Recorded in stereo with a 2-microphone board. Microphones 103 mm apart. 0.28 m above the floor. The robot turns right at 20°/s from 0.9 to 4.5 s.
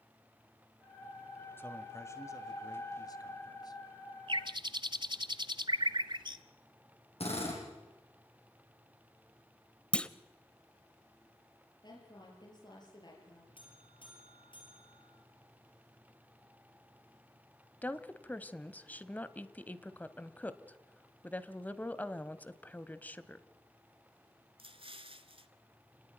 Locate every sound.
1.6 s a man speaking: 35° left, 1.8 m; by 3.8 s 80° left, 1.8 m
4.3 s a bird: 50° right (ahead or behind), 0.9 m
7.2 s a drill: 80° left, 9.5 m
9.9 s a clunk: 10° left (ahead or behind), 0.9 m
11.8 s a woman speaking: 45° left (ahead or behind), 7 m
13.6 s a buzzer: 55° left (ahead or behind), 6 m
17.8 s a woman speaking: 15° left (ahead or behind), 1.2 m
24.6 s an explosion: 60° right (ahead or behind), 1.5 m